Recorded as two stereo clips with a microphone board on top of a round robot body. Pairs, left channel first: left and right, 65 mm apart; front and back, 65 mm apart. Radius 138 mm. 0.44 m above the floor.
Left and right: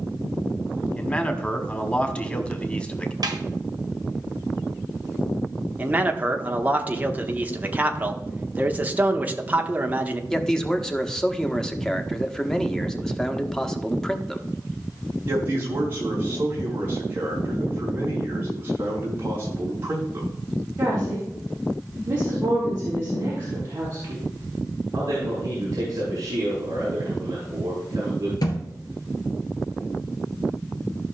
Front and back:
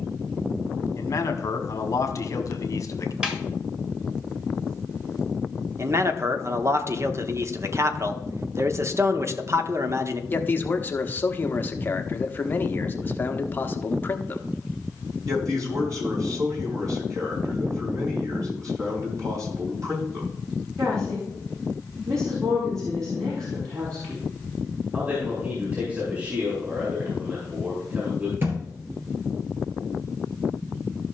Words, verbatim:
In Manipur, on a lofty hill to the east of the In Manipur, on a lofty hill to the east of the capital, there is a stone which the popular imagination... Yet these works are of so humorous a character that for many years it was found impossible to print them. Yet these works are of so humorous a character that for many years it was found impossible to print them. Darcy, Missus Morganson is an excellent housekeeper. How then will he who takes up a shield or other implement of war become a good...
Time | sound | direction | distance
1.0 | a man speaking | 20° left | 1.8 m
3.2 | a snare drum | 105° right | 1.8 m
5.8 | a man speaking | 150° right | 1.1 m
10.3 | a man speaking | 20° left | 1.3 m
15.3 | a man speaking | 150° right | 4.5 m
20.8 | a woman speaking | 145° right | 4.5 m
24.9 | a man speaking | 115° right | 4.5 m
28.4 | a thud | 120° left | 2.5 m